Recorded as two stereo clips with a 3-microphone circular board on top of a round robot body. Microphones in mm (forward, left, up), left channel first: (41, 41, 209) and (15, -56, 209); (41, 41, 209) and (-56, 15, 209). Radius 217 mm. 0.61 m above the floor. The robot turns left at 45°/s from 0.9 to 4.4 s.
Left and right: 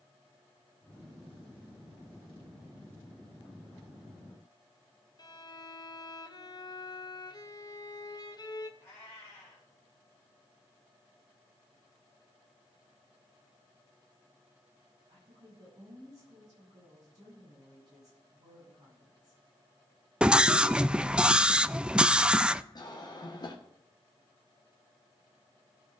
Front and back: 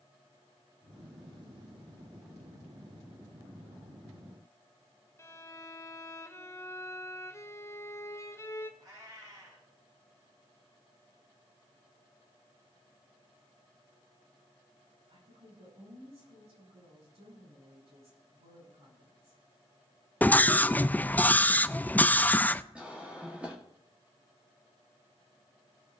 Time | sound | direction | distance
5.2 | a violin | 65° left | 1.4 m
8.8 | a cat meowing | 140° left | 4.5 m
15.1 | a woman speaking | 155° right | 7.5 m
20.2 | a scream | 35° right | 0.7 m
22.8 | a cough | 120° left | 1.7 m